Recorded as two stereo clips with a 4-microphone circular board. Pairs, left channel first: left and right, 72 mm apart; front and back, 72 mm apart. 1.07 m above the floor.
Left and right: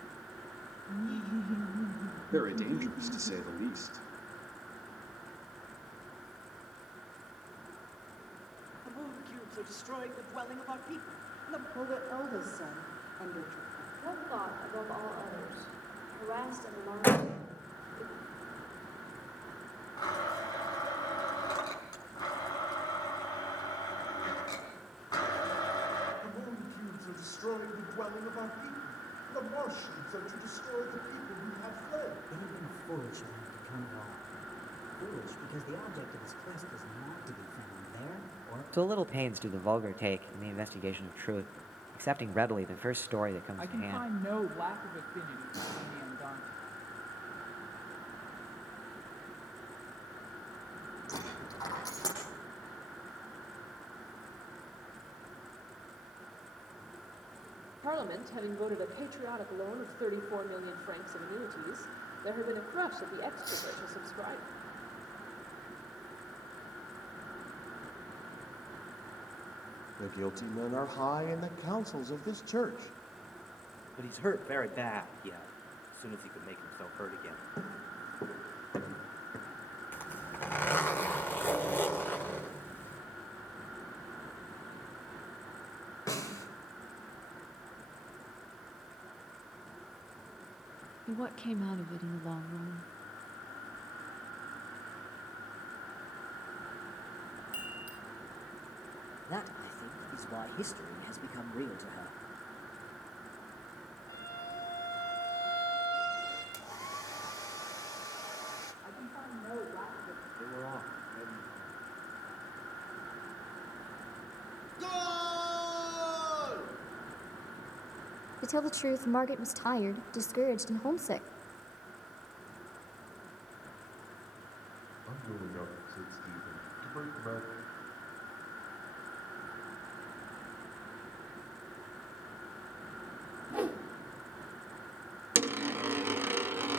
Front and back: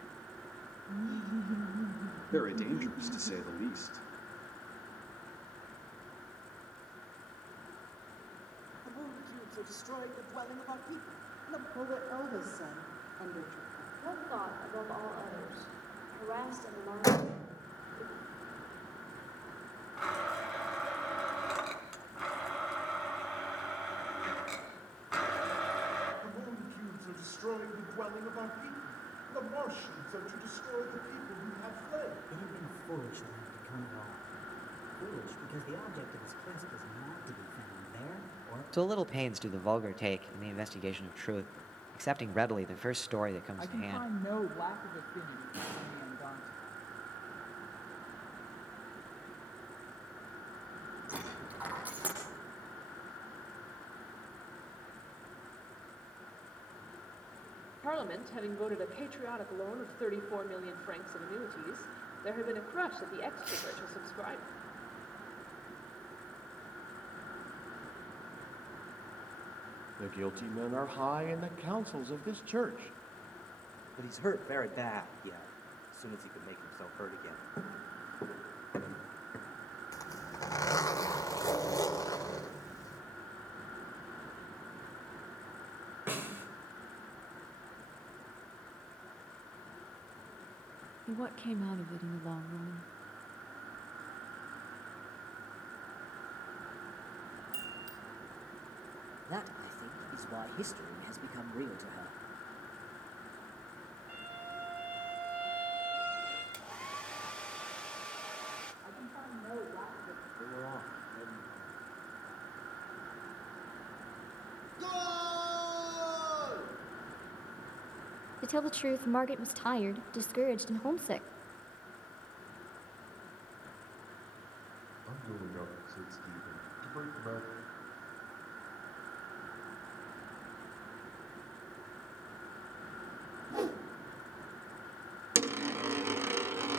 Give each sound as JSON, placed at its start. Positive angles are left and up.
{"t": 0.9, "sound": "laughter", "azimuth_deg": 160, "distance_m": 1.7}
{"t": 2.3, "sound": "a man speaking", "azimuth_deg": -50, "distance_m": 1.2}
{"t": 8.8, "sound": "a man speaking", "azimuth_deg": 10, "distance_m": 3.0}
{"t": 11.8, "sound": "a woman speaking", "azimuth_deg": -175, "distance_m": 2.0}
{"t": 14.0, "sound": "a woman speaking", "azimuth_deg": -145, "distance_m": 4.0}
{"t": 17.0, "sound": "a door slam", "azimuth_deg": 30, "distance_m": 1.2}
{"t": 20.0, "sound": "a blender", "azimuth_deg": 90, "distance_m": 4.5}
{"t": 26.2, "sound": "a man speaking", "azimuth_deg": 130, "distance_m": 4.5}
{"t": 32.3, "sound": "a man speaking", "azimuth_deg": 60, "distance_m": 3.0}
{"t": 38.7, "sound": "a man speaking", "azimuth_deg": -100, "distance_m": 0.6}
{"t": 43.6, "sound": "a woman speaking", "azimuth_deg": -30, "distance_m": 1.0}
{"t": 45.5, "sound": "a gunshot", "azimuth_deg": 115, "distance_m": 7.0}
{"t": 51.1, "sound": "a dropped coin", "azimuth_deg": 115, "distance_m": 9.0}
{"t": 57.8, "sound": "a woman speaking", "azimuth_deg": -75, "distance_m": 1.4}
{"t": 63.4, "sound": "tearing paper", "azimuth_deg": 105, "distance_m": 5.0}
{"t": 70.0, "sound": "a man speaking", "azimuth_deg": 115, "distance_m": 1.1}
{"t": 74.0, "sound": "a man speaking", "azimuth_deg": 30, "distance_m": 1.5}
{"t": 77.6, "sound": "footsteps", "azimuth_deg": 60, "distance_m": 4.5}
{"t": 79.9, "sound": "a zipper", "azimuth_deg": 30, "distance_m": 3.0}
{"t": 86.1, "sound": "a snare drum", "azimuth_deg": 120, "distance_m": 2.5}
{"t": 91.1, "sound": "a woman speaking", "azimuth_deg": 35, "distance_m": 0.6}
{"t": 97.5, "sound": "a chime", "azimuth_deg": -155, "distance_m": 2.5}
{"t": 99.3, "sound": "a man speaking", "azimuth_deg": 135, "distance_m": 1.0}
{"t": 104.1, "sound": "a violin", "azimuth_deg": 120, "distance_m": 8.0}
{"t": 106.5, "sound": "a hair dryer", "azimuth_deg": 70, "distance_m": 1.6}
{"t": 108.8, "sound": "a woman speaking", "azimuth_deg": 145, "distance_m": 4.5}
{"t": 110.4, "sound": "a man speaking", "azimuth_deg": 25, "distance_m": 2.0}
{"t": 114.8, "sound": "a shout", "azimuth_deg": 180, "distance_m": 3.5}
{"t": 118.4, "sound": "a woman speaking", "azimuth_deg": 65, "distance_m": 0.7}
{"t": 125.1, "sound": "a man speaking", "azimuth_deg": 150, "distance_m": 5.0}
{"t": 133.5, "sound": "a whoosh", "azimuth_deg": -155, "distance_m": 1.4}
{"t": 135.3, "sound": "a dropped coin", "azimuth_deg": -140, "distance_m": 0.5}